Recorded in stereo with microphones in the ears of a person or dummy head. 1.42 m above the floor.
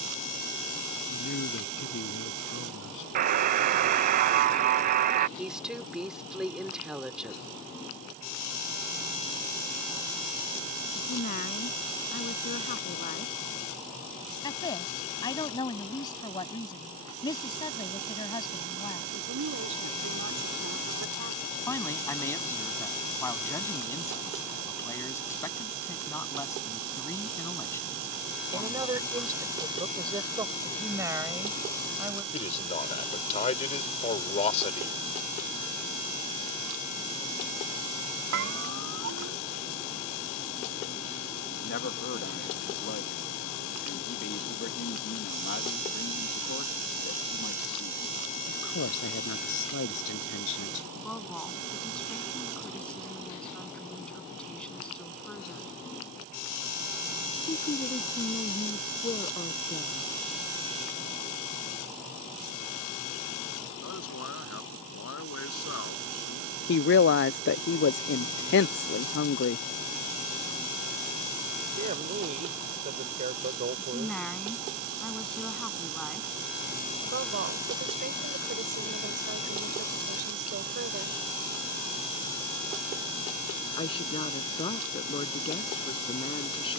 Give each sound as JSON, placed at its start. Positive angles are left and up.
{"t": 1.1, "sound": "a man speaking", "side_deg": 70}
{"t": 3.1, "sound": "a buzzer", "side_deg": -50}
{"t": 5.4, "sound": "a woman speaking", "side_deg": -5}
{"t": 10.9, "sound": "a woman speaking", "side_deg": 45}
{"t": 14.4, "sound": "a woman speaking", "side_deg": 20}
{"t": 19.1, "sound": "a woman speaking", "side_deg": -75}
{"t": 21.7, "sound": "a man speaking", "side_deg": 15}
{"t": 28.5, "sound": "a man speaking", "side_deg": -15}
{"t": 30.6, "sound": "a woman speaking", "side_deg": -15}
{"t": 32.3, "sound": "a man speaking", "side_deg": 35}
{"t": 38.3, "sound": "a bell", "side_deg": -65}
{"t": 41.6, "sound": "a man speaking", "side_deg": 60}
{"t": 48.5, "sound": "a woman speaking", "side_deg": 75}
{"t": 51.0, "sound": "a woman speaking", "side_deg": 5}
{"t": 57.5, "sound": "a woman speaking", "side_deg": 20}
{"t": 63.8, "sound": "a man speaking", "side_deg": 80}
{"t": 66.7, "sound": "a woman speaking", "side_deg": 60}
{"t": 71.8, "sound": "a man speaking", "side_deg": -40}
{"t": 73.8, "sound": "a woman speaking", "side_deg": 5}
{"t": 77.0, "sound": "a woman speaking", "side_deg": -55}
{"t": 83.8, "sound": "a woman speaking", "side_deg": 30}